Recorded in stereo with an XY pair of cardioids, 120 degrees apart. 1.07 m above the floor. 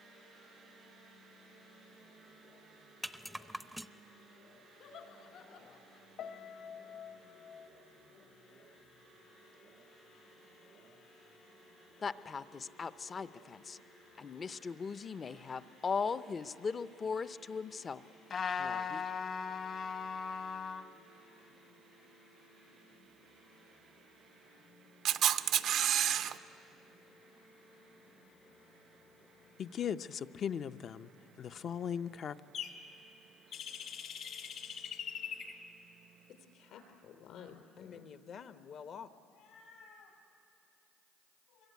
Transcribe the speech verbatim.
That path is outside the fence, and Mister Woozy may have all his little forest to himself. He gives his opinion of them in the following character. It's a capital line. And many of them well off.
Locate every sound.
3.0 s a rattle: 5° right, 0.6 m
4.8 s laughter: 60° left, 2 m
6.2 s a piano: 70° left, 1.8 m
12.0 s a woman speaking: 30° left, 0.6 m
18.3 s a trumpet: 45° left, 1.1 m
25.1 s a camera shutter: 60° right, 0.6 m
29.6 s a woman speaking: 45° left, 0.6 m
32.5 s a bird: 70° left, 2 m
36.3 s a woman speaking: 65° left, 3.5 m
37.8 s a woman speaking: 55° left, 0.9 m
39.2 s a cat meowing: 70° left, 4 m